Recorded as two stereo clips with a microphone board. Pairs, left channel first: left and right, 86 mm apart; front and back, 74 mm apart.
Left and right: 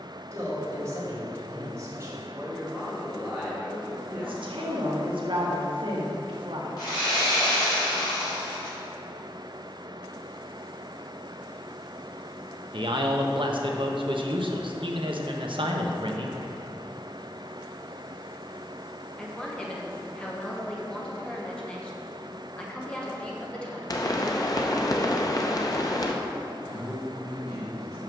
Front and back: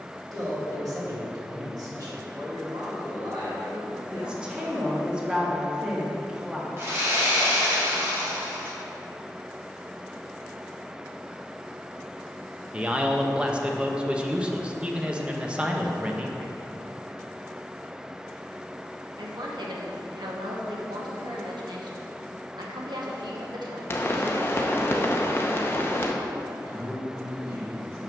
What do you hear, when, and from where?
0.3 s a man speaking: 145° right, 3 m
2.3 s a man speaking: 175° left, 2.5 m
4.1 s a woman speaking: 100° right, 1.5 m
6.8 s sawing: 125° left, 2.5 m
12.7 s a man speaking: 100° right, 0.8 m
19.2 s a woman speaking: 170° left, 1.0 m
23.9 s a pop: 55° left, 0.7 m
26.7 s a man speaking: 125° left, 2.5 m